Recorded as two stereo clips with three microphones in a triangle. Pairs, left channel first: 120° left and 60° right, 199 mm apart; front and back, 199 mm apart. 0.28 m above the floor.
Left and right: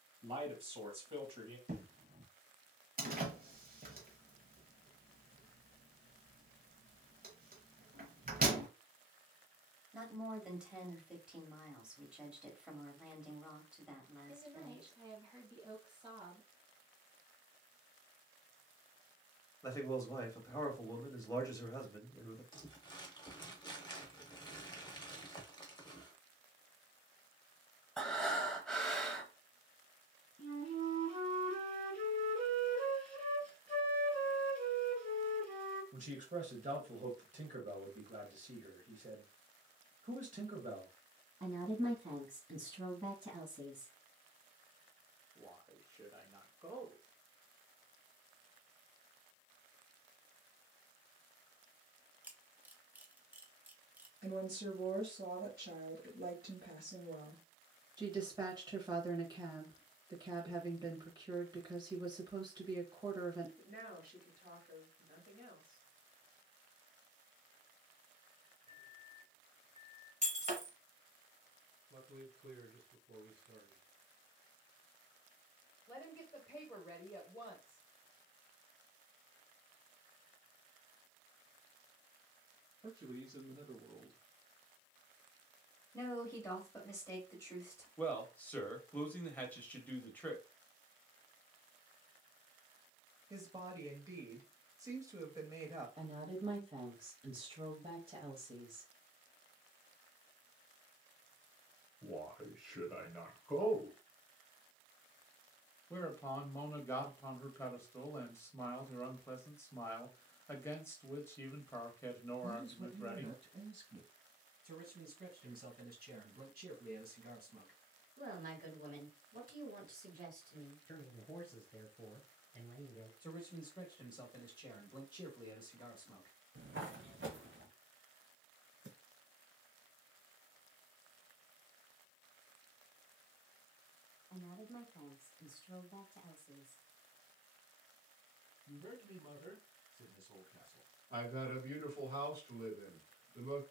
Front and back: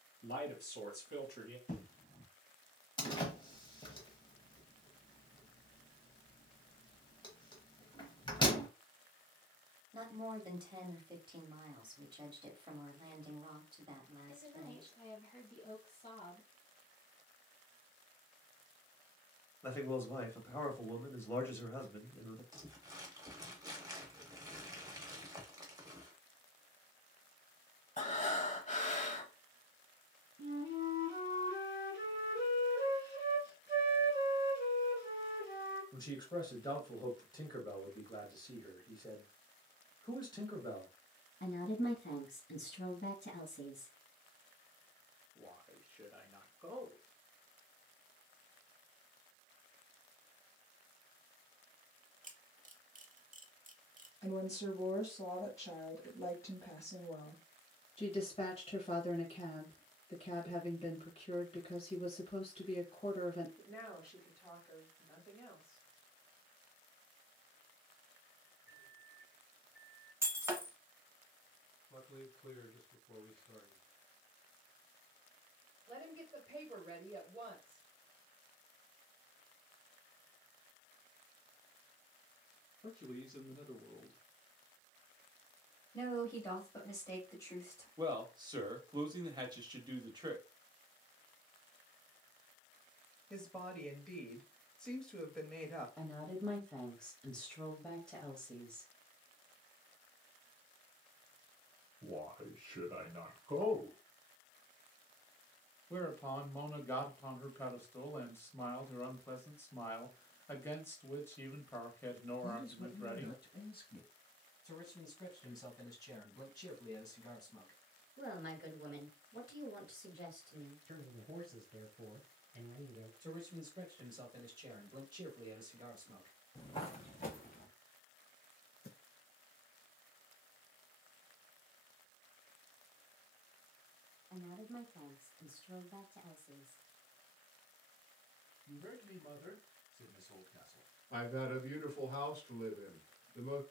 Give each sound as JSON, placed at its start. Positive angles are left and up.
{"t": 0.2, "sound": "a man speaking", "azimuth_deg": -5, "distance_m": 2.0}
{"t": 1.7, "sound": "an explosion", "azimuth_deg": -35, "distance_m": 1.5}
{"t": 3.0, "sound": "a door slam", "azimuth_deg": -60, "distance_m": 0.9}
{"t": 9.9, "sound": "a woman speaking", "azimuth_deg": -140, "distance_m": 1.1}
{"t": 14.3, "sound": "a woman speaking", "azimuth_deg": -5, "distance_m": 2.0}
{"t": 19.6, "sound": "a man speaking", "azimuth_deg": 65, "distance_m": 1.0}
{"t": 22.5, "sound": "crumpling", "azimuth_deg": 145, "distance_m": 0.9}
{"t": 28.0, "sound": "breathing", "azimuth_deg": 35, "distance_m": 0.7}
{"t": 30.4, "sound": "a flute", "azimuth_deg": -10, "distance_m": 2.5}
{"t": 35.9, "sound": "a man speaking", "azimuth_deg": -55, "distance_m": 1.1}
{"t": 41.4, "sound": "a woman speaking", "azimuth_deg": 0, "distance_m": 1.9}
{"t": 45.4, "sound": "a man speaking", "azimuth_deg": -110, "distance_m": 1.0}
{"t": 52.2, "sound": "a camera shutter", "azimuth_deg": -140, "distance_m": 0.6}
{"t": 54.2, "sound": "a woman speaking", "azimuth_deg": -70, "distance_m": 1.8}
{"t": 58.0, "sound": "a woman speaking", "azimuth_deg": -15, "distance_m": 1.1}
{"t": 63.6, "sound": "a woman speaking", "azimuth_deg": -70, "distance_m": 2.0}
{"t": 68.7, "sound": "a microwave", "azimuth_deg": -15, "distance_m": 1.9}
{"t": 70.2, "sound": "breaking glass", "azimuth_deg": -105, "distance_m": 1.1}
{"t": 71.9, "sound": "a man speaking", "azimuth_deg": -65, "distance_m": 2.0}
{"t": 75.9, "sound": "a woman speaking", "azimuth_deg": 165, "distance_m": 1.2}
{"t": 82.8, "sound": "a man speaking", "azimuth_deg": 0, "distance_m": 2.0}
{"t": 85.9, "sound": "a woman speaking", "azimuth_deg": 55, "distance_m": 1.2}
{"t": 88.0, "sound": "a man speaking", "azimuth_deg": -175, "distance_m": 0.9}
{"t": 93.3, "sound": "a woman speaking", "azimuth_deg": -80, "distance_m": 1.0}
{"t": 96.0, "sound": "a woman speaking", "azimuth_deg": -80, "distance_m": 1.0}
{"t": 102.0, "sound": "a man speaking", "azimuth_deg": -145, "distance_m": 1.6}
{"t": 105.9, "sound": "a man speaking", "azimuth_deg": 60, "distance_m": 0.9}
{"t": 112.4, "sound": "a man speaking", "azimuth_deg": -10, "distance_m": 2.5}
{"t": 114.6, "sound": "a man speaking", "azimuth_deg": -65, "distance_m": 2.5}
{"t": 118.2, "sound": "a woman speaking", "azimuth_deg": -25, "distance_m": 2.0}
{"t": 120.9, "sound": "a man speaking", "azimuth_deg": 180, "distance_m": 1.7}
{"t": 123.2, "sound": "a man speaking", "azimuth_deg": 155, "distance_m": 1.1}
{"t": 126.5, "sound": "footsteps", "azimuth_deg": -75, "distance_m": 0.8}
{"t": 128.8, "sound": "footsteps", "azimuth_deg": -35, "distance_m": 0.8}
{"t": 134.3, "sound": "a woman speaking", "azimuth_deg": 110, "distance_m": 1.4}
{"t": 138.7, "sound": "a man speaking", "azimuth_deg": -5, "distance_m": 2.0}
{"t": 141.1, "sound": "a man speaking", "azimuth_deg": -30, "distance_m": 2.0}